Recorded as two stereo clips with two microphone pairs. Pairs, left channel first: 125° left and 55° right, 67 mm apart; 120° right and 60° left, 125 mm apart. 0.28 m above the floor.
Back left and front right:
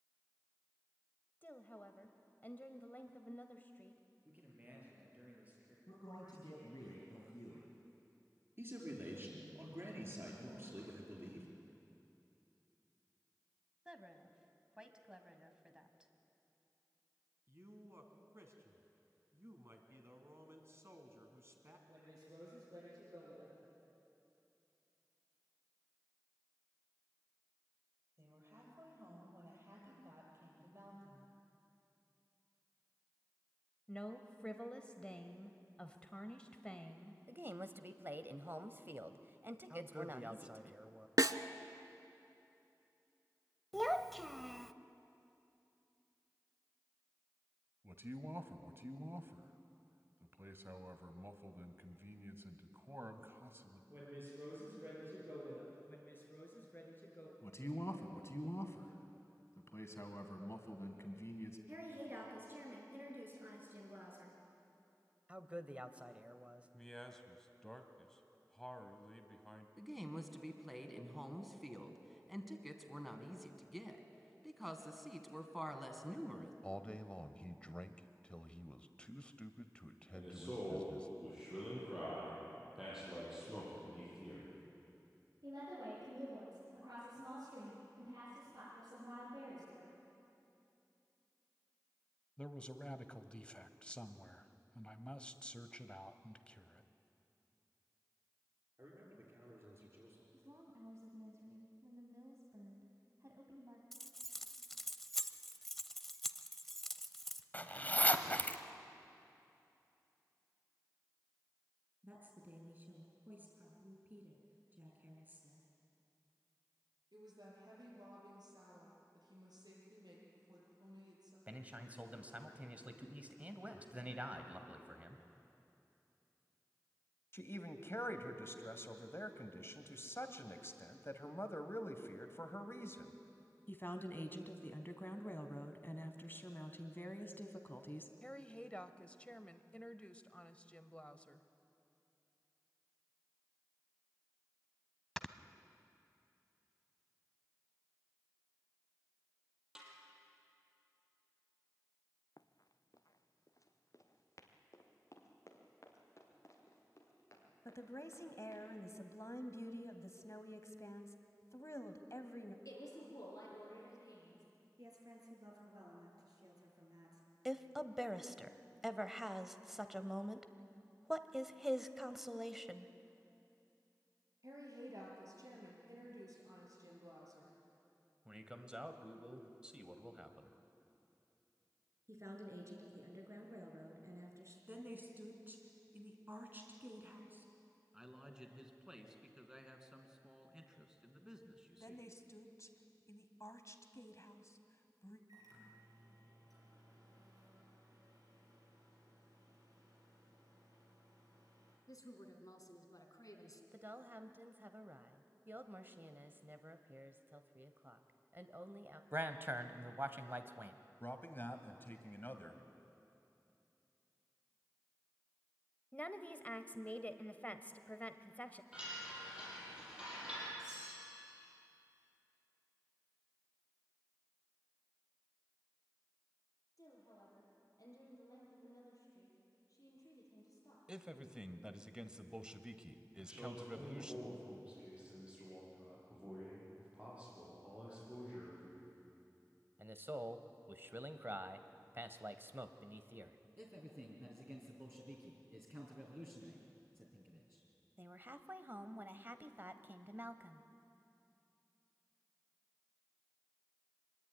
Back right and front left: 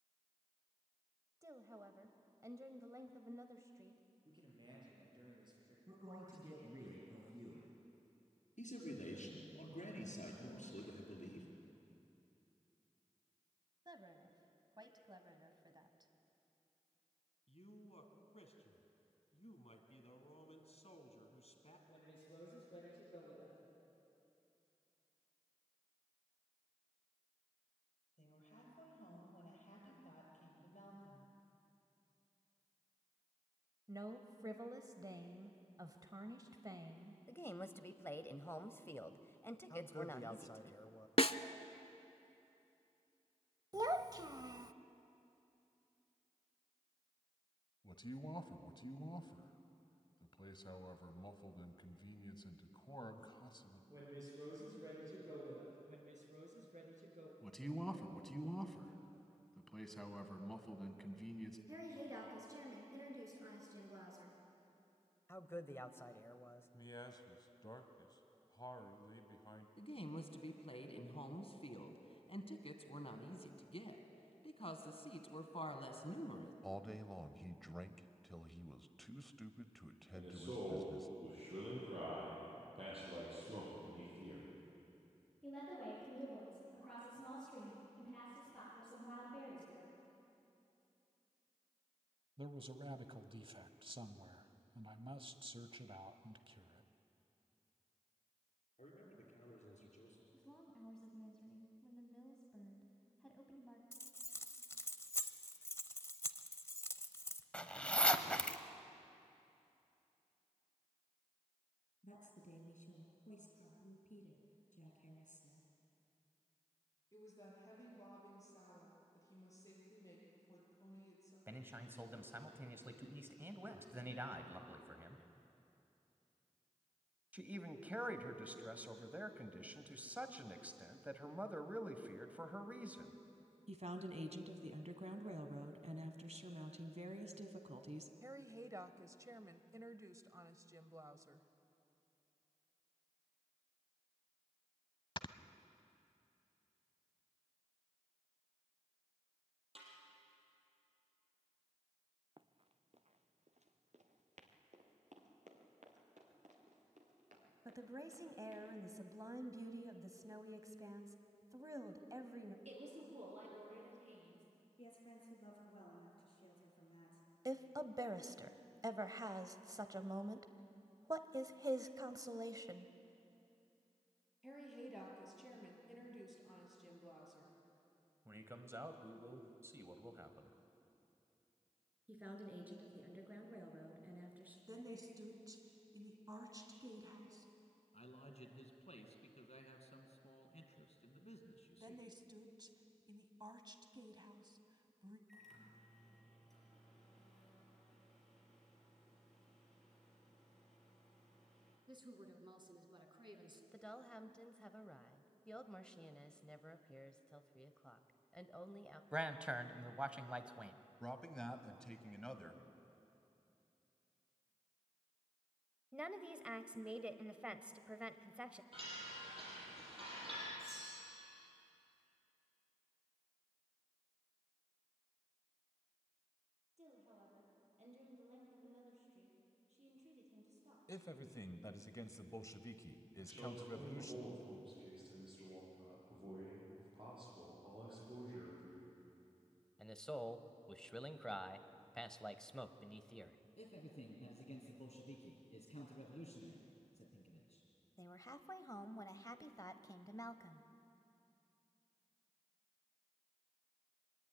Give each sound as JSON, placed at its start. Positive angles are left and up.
{"t": 1.4, "sound": "a woman speaking", "azimuth_deg": 105, "distance_m": 1.1}
{"t": 4.2, "sound": "a man speaking", "azimuth_deg": 10, "distance_m": 6.5}
{"t": 5.9, "sound": "a man speaking", "azimuth_deg": 125, "distance_m": 5.0}
{"t": 8.6, "sound": "a man speaking", "azimuth_deg": -105, "distance_m": 5.0}
{"t": 13.8, "sound": "a woman speaking", "azimuth_deg": 20, "distance_m": 1.9}
{"t": 17.5, "sound": "a man speaking", "azimuth_deg": -100, "distance_m": 2.5}
{"t": 21.9, "sound": "a woman speaking", "azimuth_deg": -75, "distance_m": 8.5}
{"t": 28.2, "sound": "a woman speaking", "azimuth_deg": -100, "distance_m": 8.0}
{"t": 33.9, "sound": "a woman speaking", "azimuth_deg": 70, "distance_m": 1.2}
{"t": 37.3, "sound": "a woman speaking", "azimuth_deg": -70, "distance_m": 1.0}
{"t": 39.7, "sound": "a man speaking", "azimuth_deg": -115, "distance_m": 1.1}
{"t": 41.2, "sound": "a snare drum", "azimuth_deg": -85, "distance_m": 0.7}
{"t": 43.7, "sound": "a child speaking", "azimuth_deg": 40, "distance_m": 0.8}
{"t": 47.8, "sound": "a man speaking", "azimuth_deg": -90, "distance_m": 1.5}
{"t": 53.9, "sound": "a woman speaking", "azimuth_deg": 0, "distance_m": 7.0}
{"t": 55.9, "sound": "a woman speaking", "azimuth_deg": 65, "distance_m": 5.0}
{"t": 57.4, "sound": "a man speaking", "azimuth_deg": 155, "distance_m": 2.0}
{"t": 61.7, "sound": "a woman speaking", "azimuth_deg": 0, "distance_m": 5.0}
{"t": 65.3, "sound": "a man speaking", "azimuth_deg": -95, "distance_m": 1.0}
{"t": 66.7, "sound": "a man speaking", "azimuth_deg": -160, "distance_m": 1.3}
{"t": 69.8, "sound": "a woman speaking", "azimuth_deg": -145, "distance_m": 2.0}
{"t": 76.6, "sound": "a man speaking", "azimuth_deg": 160, "distance_m": 0.9}
{"t": 80.1, "sound": "a man speaking", "azimuth_deg": 25, "distance_m": 7.5}
{"t": 85.4, "sound": "a woman speaking", "azimuth_deg": -35, "distance_m": 7.5}
{"t": 92.4, "sound": "a man speaking", "azimuth_deg": 60, "distance_m": 1.1}
{"t": 98.8, "sound": "a man speaking", "azimuth_deg": -105, "distance_m": 6.5}
{"t": 100.3, "sound": "a woman speaking", "azimuth_deg": -35, "distance_m": 2.0}
{"t": 103.9, "sound": "keys jangling", "azimuth_deg": -160, "distance_m": 0.7}
{"t": 107.5, "sound": "a zipper", "azimuth_deg": 170, "distance_m": 1.1}
{"t": 112.0, "sound": "a woman speaking", "azimuth_deg": -115, "distance_m": 5.0}
{"t": 117.1, "sound": "a woman speaking", "azimuth_deg": -55, "distance_m": 7.5}
{"t": 121.5, "sound": "a man speaking", "azimuth_deg": 0, "distance_m": 1.5}
{"t": 127.3, "sound": "a man speaking", "azimuth_deg": 135, "distance_m": 1.5}
{"t": 133.7, "sound": "a woman speaking", "azimuth_deg": 70, "distance_m": 1.7}
{"t": 138.2, "sound": "a woman speaking", "azimuth_deg": 85, "distance_m": 0.9}
{"t": 145.2, "sound": "snoring", "azimuth_deg": -160, "distance_m": 0.8}
{"t": 149.8, "sound": "a snare drum", "azimuth_deg": 25, "distance_m": 5.0}
{"t": 152.4, "sound": "running footsteps", "azimuth_deg": 110, "distance_m": 0.9}
{"t": 157.7, "sound": "a woman speaking", "azimuth_deg": 120, "distance_m": 1.3}
{"t": 162.7, "sound": "a woman speaking", "azimuth_deg": 90, "distance_m": 6.5}
{"t": 164.8, "sound": "a woman speaking", "azimuth_deg": -75, "distance_m": 6.0}
{"t": 167.4, "sound": "a woman speaking", "azimuth_deg": 30, "distance_m": 1.0}
{"t": 174.4, "sound": "a woman speaking", "azimuth_deg": -25, "distance_m": 5.0}
{"t": 178.2, "sound": "a man speaking", "azimuth_deg": 10, "distance_m": 1.6}
{"t": 182.1, "sound": "a woman speaking", "azimuth_deg": -15, "distance_m": 3.5}
{"t": 184.7, "sound": "a woman speaking", "azimuth_deg": 0, "distance_m": 3.0}
{"t": 187.9, "sound": "a man speaking", "azimuth_deg": -135, "distance_m": 2.5}
{"t": 191.8, "sound": "a woman speaking", "azimuth_deg": 110, "distance_m": 1.6}
{"t": 195.3, "sound": "a microwave", "azimuth_deg": -30, "distance_m": 5.0}
{"t": 201.9, "sound": "a woman speaking", "azimuth_deg": 110, "distance_m": 3.0}
{"t": 203.7, "sound": "a woman speaking", "azimuth_deg": -45, "distance_m": 1.0}
{"t": 209.1, "sound": "a man speaking", "azimuth_deg": -15, "distance_m": 1.2}
{"t": 211.0, "sound": "a man speaking", "azimuth_deg": 160, "distance_m": 1.6}
{"t": 215.9, "sound": "a woman speaking", "azimuth_deg": 135, "distance_m": 1.0}
{"t": 218.7, "sound": "a chime", "azimuth_deg": 20, "distance_m": 8.0}
{"t": 220.6, "sound": "a bell", "azimuth_deg": -80, "distance_m": 10.0}
{"t": 226.8, "sound": "a woman speaking", "azimuth_deg": 90, "distance_m": 8.0}
{"t": 230.9, "sound": "a man speaking", "azimuth_deg": -120, "distance_m": 1.2}
{"t": 233.2, "sound": "a man speaking", "azimuth_deg": 15, "distance_m": 10.0}
{"t": 239.8, "sound": "a man speaking", "azimuth_deg": -40, "distance_m": 1.1}
{"t": 243.6, "sound": "a man speaking", "azimuth_deg": -110, "distance_m": 3.0}
{"t": 248.0, "sound": "a woman speaking", "azimuth_deg": -85, "distance_m": 1.0}